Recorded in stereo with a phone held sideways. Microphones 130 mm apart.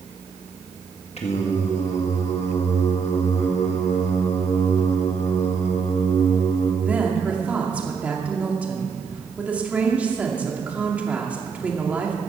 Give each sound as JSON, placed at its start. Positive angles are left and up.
{"t": 1.2, "sound": "singing", "side_deg": 55, "distance_m": 1.8}
{"t": 6.8, "sound": "a woman speaking", "side_deg": -10, "distance_m": 2.0}